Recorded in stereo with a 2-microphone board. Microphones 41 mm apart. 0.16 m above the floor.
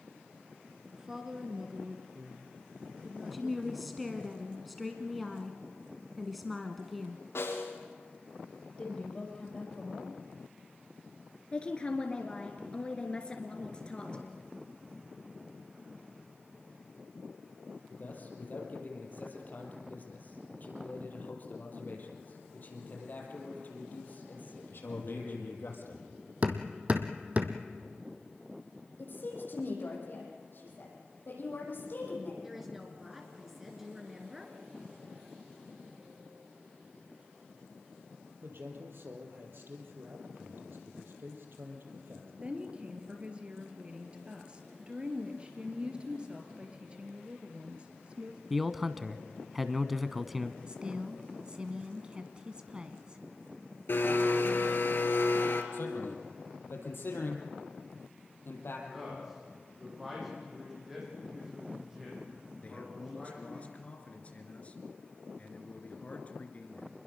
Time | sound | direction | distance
0.9 | a woman speaking | 10° right (ahead or behind) | 2 m
3.3 | a woman speaking | centre (ahead or behind) | 1.3 m
7.3 | a snare drum | 90° left | 6 m
8.8 | a woman speaking | 25° left (ahead or behind) | 4.5 m
11.5 | a woman speaking | 25° left (ahead or behind) | 2 m
17.9 | a man speaking | 45° left (ahead or behind) | 5.5 m
24.7 | a man speaking | 60° left (ahead or behind) | 5 m
26.4 | hammering | 35° right (ahead or behind) | 1.6 m
29.0 | a woman speaking | 55° left (ahead or behind) | 7.5 m
32.4 | a woman speaking | 10° right (ahead or behind) | 2 m
38.4 | a man speaking | 60° right (ahead or behind) | 4.5 m
42.4 | a woman speaking | 25° right (ahead or behind) | 2.5 m
48.5 | a man speaking | 5° right (ahead or behind) | 1.0 m
50.7 | a woman speaking | 25° right (ahead or behind) | 1.3 m
53.9 | a blender | 60° left (ahead or behind) | 2.5 m
55.7 | a man speaking | 70° left (ahead or behind) | 5 m
58.9 | a man speaking | 10° right (ahead or behind) | 9 m
62.6 | a man speaking | 35° left (ahead or behind) | 3 m